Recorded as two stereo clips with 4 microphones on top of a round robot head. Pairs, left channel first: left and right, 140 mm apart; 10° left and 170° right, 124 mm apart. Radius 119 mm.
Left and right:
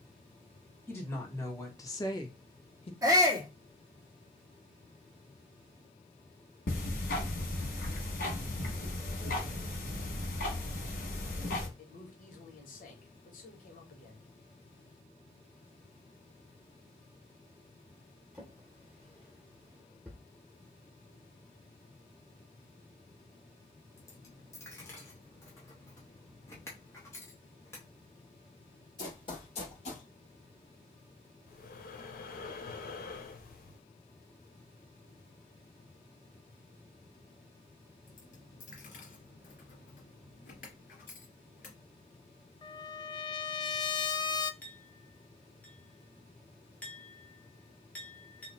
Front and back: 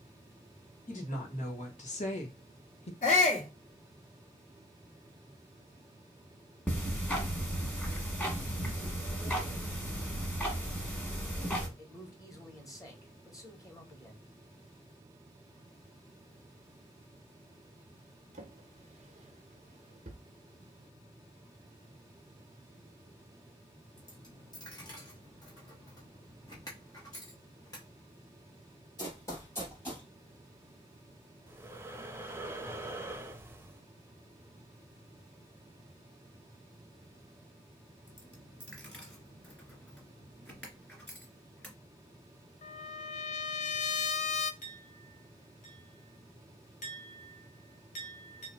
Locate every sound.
0.9 s a woman speaking: 15° left, 2 m; by 2.9 s 45° left, 0.9 m
3.0 s a shout: 25° right, 1.2 m
6.7 s ticking: 85° left, 1.6 m
11.8 s a man speaking: 70° left, 1.7 m
18.3 s a drawer: 170° right, 0.8 m
24.0 s a dropped coin: 35° left, 0.9 m
29.0 s running footsteps: 45° left, 1.7 m; by 30.1 s 85° left, 2.0 m
31.5 s breathing: 115° left, 0.7 m
38.1 s a dropped coin: 85° left, 2 m
42.6 s a trumpet: 30° left, 0.5 m
44.6 s a clink: 15° left, 1.2 m